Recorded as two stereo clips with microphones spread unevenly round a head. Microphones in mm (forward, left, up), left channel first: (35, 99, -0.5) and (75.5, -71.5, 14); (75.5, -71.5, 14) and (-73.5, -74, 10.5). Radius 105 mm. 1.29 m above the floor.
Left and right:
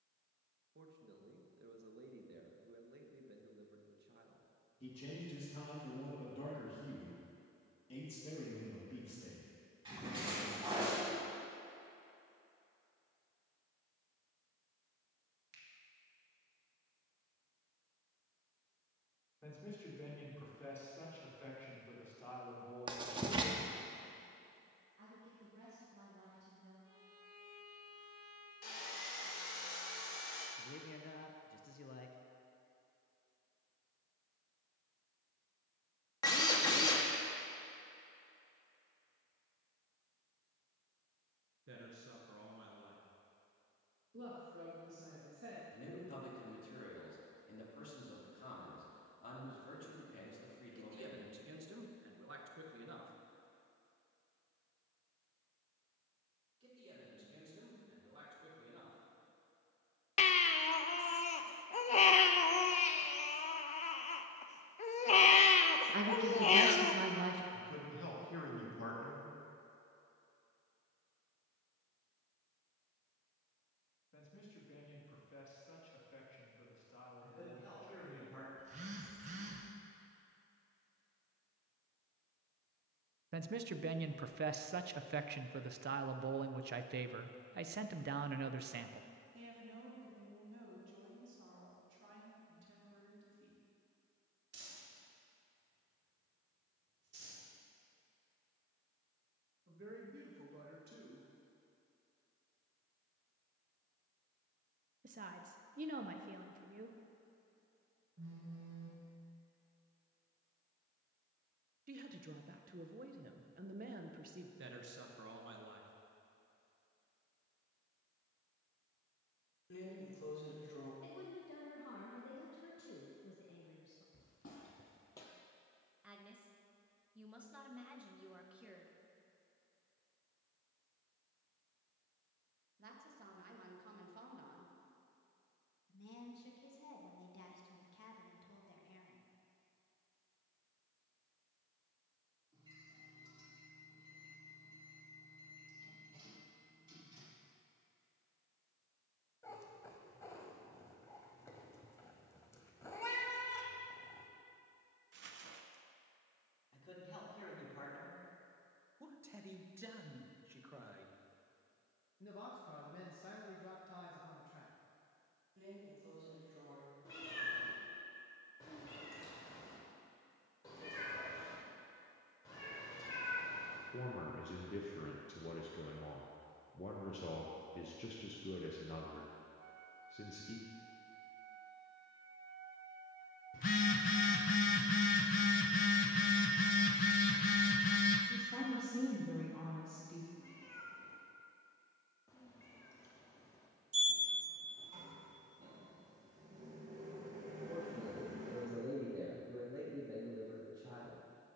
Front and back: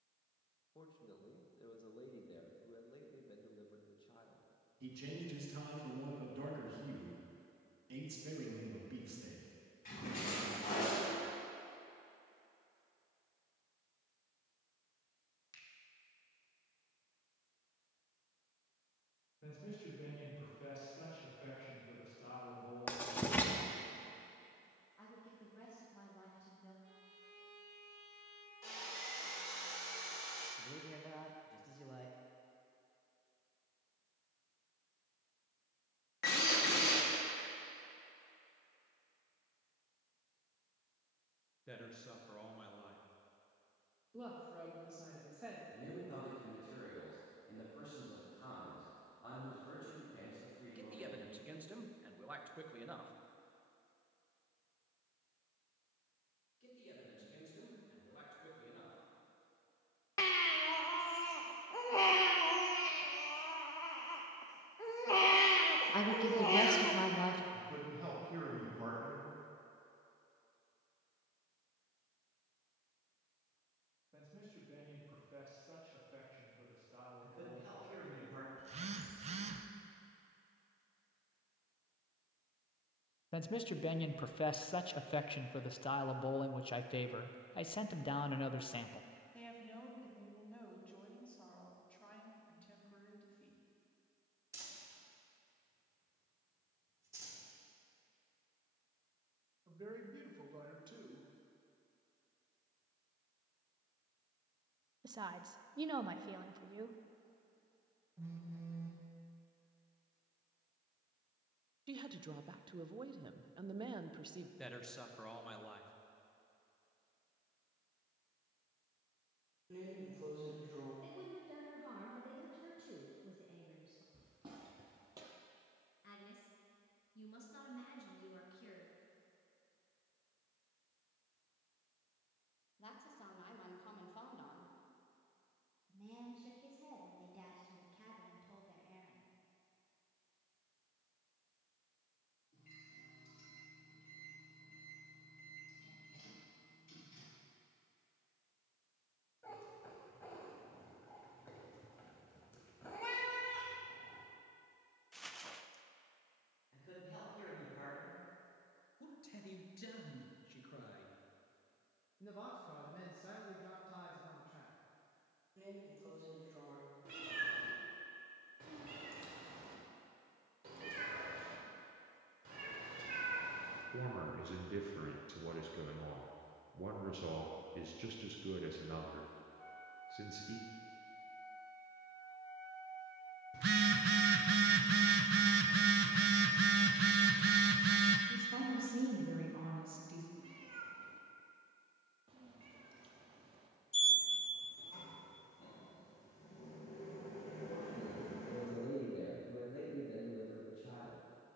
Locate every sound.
0.8 s a man speaking: 55° right, 1.3 m
4.8 s a man speaking: 165° left, 1.9 m
9.8 s a splash: 15° right, 3 m
15.5 s a finger snap: 60° right, 2 m
19.4 s a man speaking: 25° left, 4 m
22.9 s writing: 65° right, 0.8 m
25.0 s a woman speaking: 70° right, 1.7 m
26.8 s a violin: 145° right, 2 m
28.6 s sawing: 75° left, 3 m
30.6 s a man speaking: 90° left, 0.7 m
36.2 s a drill: 35° left, 1.4 m
41.7 s a man speaking: 85° right, 0.9 m
44.1 s a woman speaking: 95° right, 1.7 m
45.7 s a man speaking: 70° left, 3 m
50.8 s a man speaking: 100° right, 1.2 m
56.6 s a man speaking: 25° right, 3.5 m
60.2 s a baby crying: 65° left, 0.5 m
65.9 s a woman speaking: 60° right, 1.2 m
67.5 s a man speaking: 110° left, 1.9 m
74.1 s a man speaking: 115° left, 2.5 m
77.2 s a man speaking: 175° right, 3.5 m
78.6 s a phone buzzing: 135° right, 0.6 m
83.3 s a man speaking: 55° right, 0.6 m
89.3 s a woman speaking: 80° right, 2.5 m
94.5 s crumpling: 110° right, 2.5 m
99.7 s a man speaking: 120° right, 1.7 m
105.0 s a woman speaking: 120° right, 0.6 m
108.2 s a phone buzzing: 105° right, 1.2 m
111.9 s a woman speaking: 125° right, 0.6 m
114.6 s a man speaking: 85° right, 1.0 m
119.7 s a drawer: 120° left, 1.5 m
121.0 s a woman speaking: 120° left, 1.0 m
124.1 s footsteps: 125° left, 2 m; by 125.3 s 175° left, 1.3 m
126.0 s a woman speaking: 5° left, 1.3 m
132.8 s a woman speaking: 45° right, 1.3 m
135.9 s a woman speaking: 100° left, 1.5 m
142.5 s a microwave: 15° right, 3 m
149.4 s a cat meowing: 45° left, 1.1 m
155.1 s crumpling: 90° right, 0.6 m
156.7 s a man speaking: 50° left, 3 m
159.0 s a man speaking: straight ahead, 1.3 m
162.2 s a man speaking: 70° left, 1.3 m
165.6 s a drawer: 110° right, 3 m
167.1 s a cat meowing: 175° left, 1.5 m
173.9 s a man speaking: 165° left, 0.7 m
179.6 s a flute: 75° right, 1.2 m
183.5 s a phone buzzing: 155° left, 0.5 m
188.3 s a woman speaking: 170° right, 2 m
190.4 s a cat meowing: 175° left, 0.8 m
193.9 s a sliding door: 35° right, 1.7 m
197.7 s a man speaking: 15° right, 2.5 m